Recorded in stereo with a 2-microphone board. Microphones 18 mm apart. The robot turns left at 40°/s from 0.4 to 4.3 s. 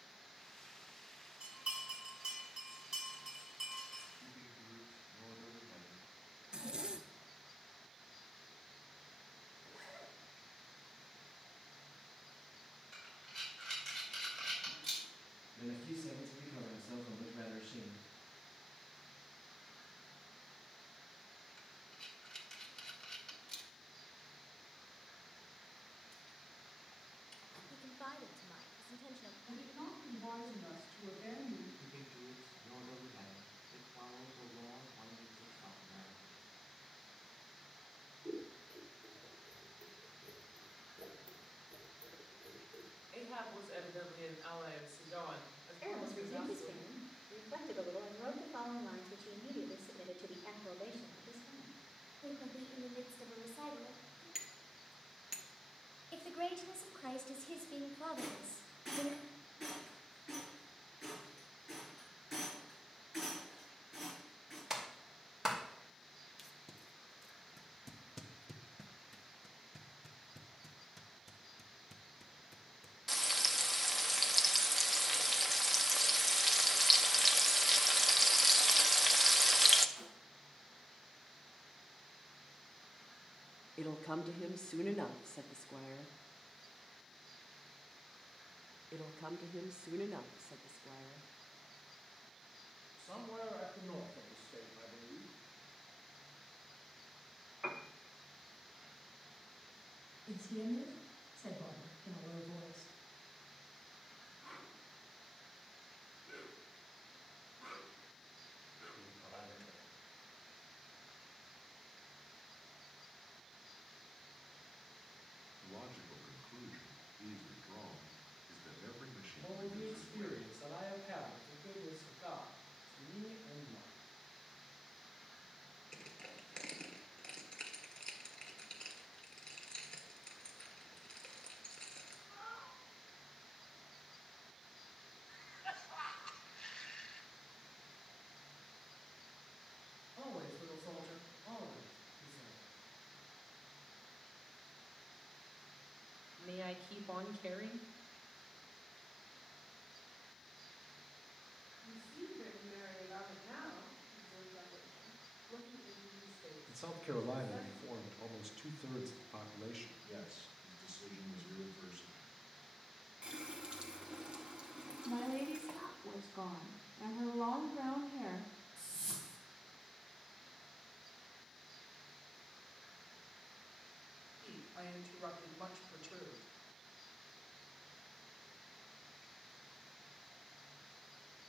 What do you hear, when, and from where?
1.4 s a bell: 65° right (ahead or behind), 5.5 m; by 4.1 s 5° right (ahead or behind), 5.5 m
4.2 s a man speaking: 45° right (ahead or behind), 2 m; by 6.3 s 40° right (ahead or behind), 2 m
6.4 s a zipper: 45° right (ahead or behind), 0.5 m
9.6 s a zipper: 20° left (ahead or behind), 3 m
12.9 s breathing: 15° left (ahead or behind), 5.5 m
15.6 s a man speaking: 25° left (ahead or behind), 4.5 m
21.6 s breathing: 30° left (ahead or behind), 1.3 m
27.7 s a woman speaking: 25° left (ahead or behind), 0.9 m
29.4 s a woman speaking: centre (ahead or behind), 5 m
31.8 s a man speaking: 65° right (ahead or behind), 1.8 m
38.2 s scissors: 65° right (ahead or behind), 1.2 m
43.1 s a woman speaking: 5° right (ahead or behind), 4 m
45.8 s a woman speaking: 25° right (ahead or behind), 2.5 m
52.2 s a woman speaking: centre (ahead or behind), 3 m
54.4 s hammering: 15° right (ahead or behind), 1.2 m
56.1 s a woman speaking: 40° left (ahead or behind), 1.8 m
58.2 s a rattle: centre (ahead or behind), 5.5 m
64.7 s a clap: 20° right (ahead or behind), 2.5 m
66.4 s tape being pulled: centre (ahead or behind), 0.8 m
73.1 s frying: 5° right (ahead or behind), 0.6 m
80.0 s a snare drum: 5° left (ahead or behind), 6 m
83.8 s a woman speaking: 40° left (ahead or behind), 0.7 m
88.9 s a woman speaking: 45° right (ahead or behind), 0.6 m
93.0 s a man speaking: 15° left (ahead or behind), 1.3 m
97.6 s a piano: 40° right (ahead or behind), 1.1 m
100.3 s a woman speaking: 30° left (ahead or behind), 4 m
104.4 s a whoosh: 10° left (ahead or behind), 3 m
109.0 s a man speaking: 35° left (ahead or behind), 2.5 m
115.6 s a man speaking: 55° right (ahead or behind), 1.7 m
119.4 s a man speaking: 10° left (ahead or behind), 6 m
125.9 s crushing: 50° left (ahead or behind), 1.6 m
132.3 s a cat meowing: 30° left (ahead or behind), 4 m
135.3 s a cough: 50° left (ahead or behind), 1.3 m
140.2 s a man speaking: 25° left (ahead or behind), 4.5 m
146.4 s a woman speaking: 85° right, 1.4 m
151.8 s a woman speaking: 5° right (ahead or behind), 4 m
156.7 s a man speaking: 10° right (ahead or behind), 1.6 m
160.0 s a man speaking: 40° right (ahead or behind), 2.5 m
163.2 s a running tap: 60° right (ahead or behind), 1.0 m
165.1 s a woman speaking: 30° right (ahead or behind), 1.9 m
168.8 s a whoosh: 5° left (ahead or behind), 4 m
174.4 s a woman speaking: 30° right (ahead or behind), 2.5 m